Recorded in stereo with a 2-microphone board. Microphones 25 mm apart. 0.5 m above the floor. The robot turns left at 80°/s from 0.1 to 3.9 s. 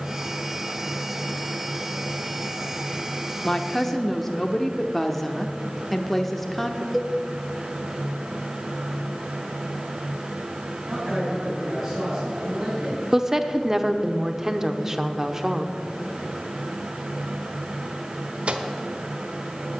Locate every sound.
3.4 s a woman speaking: 50° left, 0.8 m; by 6.8 s 15° left, 0.8 m
6.9 s a cowbell: centre (ahead or behind), 1.0 m
10.9 s a man speaking: 10° right (ahead or behind), 5 m
13.1 s a woman speaking: 20° right (ahead or behind), 0.9 m
18.5 s a microwave: 50° right (ahead or behind), 1.0 m